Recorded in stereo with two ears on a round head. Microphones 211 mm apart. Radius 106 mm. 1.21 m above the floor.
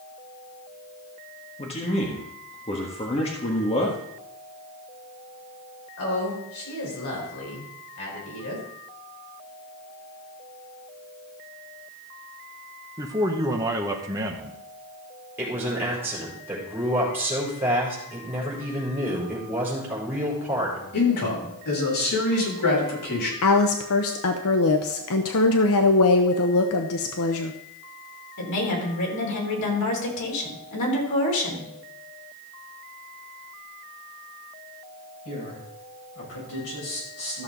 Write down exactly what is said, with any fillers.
What do you mean? Was it furnished when you left? Oh, she is lovely, added Edith. Before you and I left Manheim. It was an accident that grew up so fast it never even knew it wasn't a real part. Income is a series of gratification. Alice pursed up her lips and turned her head away with a look of displeasure. It may have been written at Henry Dunbar's dictation and under coercion. Here, a prodigious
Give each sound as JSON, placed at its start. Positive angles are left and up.
{"t": 1.6, "sound": "a man speaking", "side_deg": 25, "distance_m": 1.4}
{"t": 6.0, "sound": "a woman speaking", "side_deg": 60, "distance_m": 4.5}
{"t": 13.0, "sound": "a man speaking", "side_deg": -15, "distance_m": 1.0}
{"t": 15.4, "sound": "a man speaking", "side_deg": -10, "distance_m": 4.5}
{"t": 20.9, "sound": "a man speaking", "side_deg": 80, "distance_m": 7.0}
{"t": 23.4, "sound": "a woman speaking", "side_deg": 65, "distance_m": 0.8}
{"t": 28.4, "sound": "a woman speaking", "side_deg": 80, "distance_m": 3.5}
{"t": 35.2, "sound": "a man speaking", "side_deg": 55, "distance_m": 7.0}